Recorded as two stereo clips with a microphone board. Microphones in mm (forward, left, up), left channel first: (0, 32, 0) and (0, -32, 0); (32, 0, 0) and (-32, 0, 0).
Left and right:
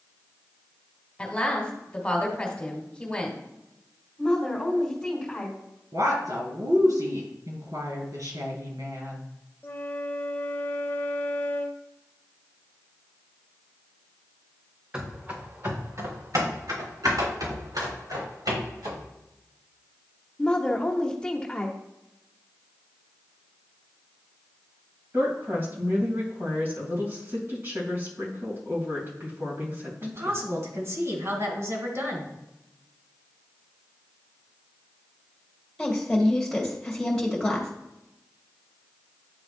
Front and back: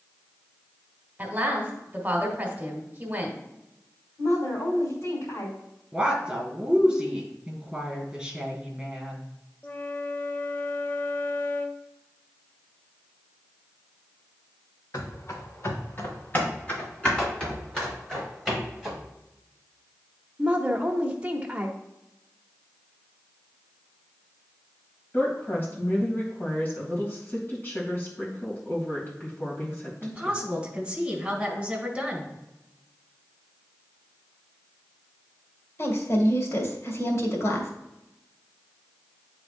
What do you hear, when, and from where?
1.2 s a woman speaking: 145° left, 1.5 m
4.2 s a woman speaking: 10° left, 2.5 m
5.9 s a woman speaking: 100° right, 3 m
9.6 s a flute: 50° left, 0.5 m
14.9 s running footsteps: 20° right, 1.8 m; by 19.0 s 90° right, 5 m
20.4 s a woman speaking: 140° left, 1.0 m
25.1 s a woman speaking: 45° right, 2.5 m
30.0 s a woman speaking: 110° right, 2 m
35.8 s a woman speaking: 10° left, 2 m